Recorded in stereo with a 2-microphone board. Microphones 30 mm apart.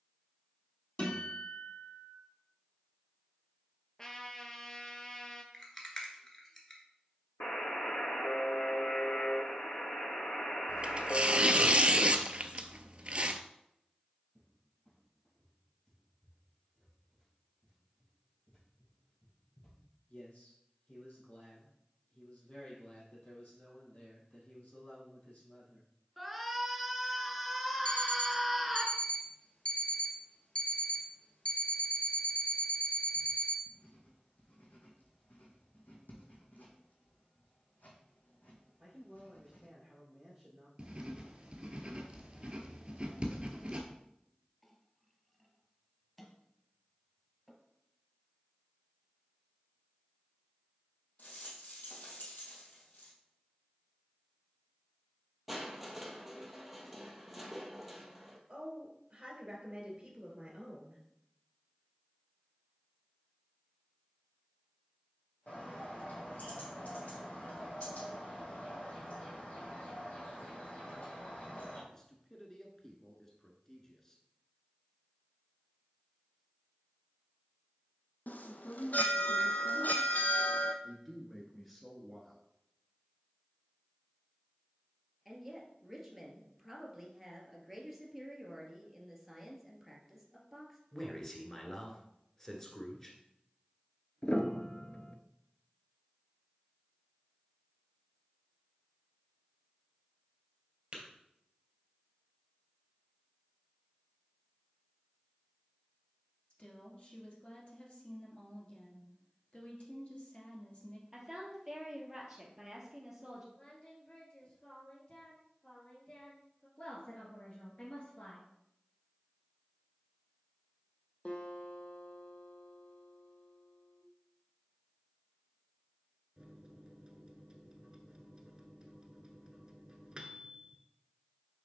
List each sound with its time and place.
1.0 s a guitar: 55° left (ahead or behind), 3 m
4.0 s a trumpet: 15° left (ahead or behind), 0.8 m
5.5 s a rattle: 15° left (ahead or behind), 1.6 m
7.4 s a buzzer: 75° left (ahead or behind), 1.6 m
10.7 s tearing paper: 40° right (ahead or behind), 0.5 m
14.3 s a cupboard door: 20° left (ahead or behind), 3.5 m
20.1 s a man speaking: 45° left (ahead or behind), 3 m
26.2 s a shout: centre (ahead or behind), 1.1 m
27.9 s an alarm clock: 40° left (ahead or behind), 1.2 m
33.7 s writing: 70° left (ahead or behind), 2.0 m
38.8 s a man speaking: 5° left (ahead or behind), 3 m
40.8 s writing: 35° right (ahead or behind), 1.1 m
44.6 s a clink: 10° left (ahead or behind), 1.3 m
51.2 s a rattle: 70° left (ahead or behind), 2.5 m
55.5 s crushing: 5° right (ahead or behind), 1.1 m
58.5 s a woman speaking: 30° right (ahead or behind), 2.5 m
65.5 s a bird: 55° left (ahead or behind), 3.5 m
71.9 s a man speaking: 15° left (ahead or behind), 1.1 m
78.3 s a chime: 75° left (ahead or behind), 0.6 m
80.8 s a man speaking: 5° left (ahead or behind), 1.5 m
85.2 s a woman speaking: 5° right (ahead or behind), 2.0 m
90.9 s a man speaking: 20° left (ahead or behind), 1.6 m
94.2 s a piano: 40° left (ahead or behind), 0.6 m
100.9 s tapping: 35° right (ahead or behind), 3 m
106.5 s a woman speaking: 45° left (ahead or behind), 2 m
111.1 s a woman speaking: 15° right (ahead or behind), 2 m
113.5 s singing: 45° left (ahead or behind), 2 m
116.8 s a woman speaking: 45° left (ahead or behind), 1.9 m
121.2 s a guitar: 45° left (ahead or behind), 1.3 m
126.4 s a microwave: 25° right (ahead or behind), 1.0 m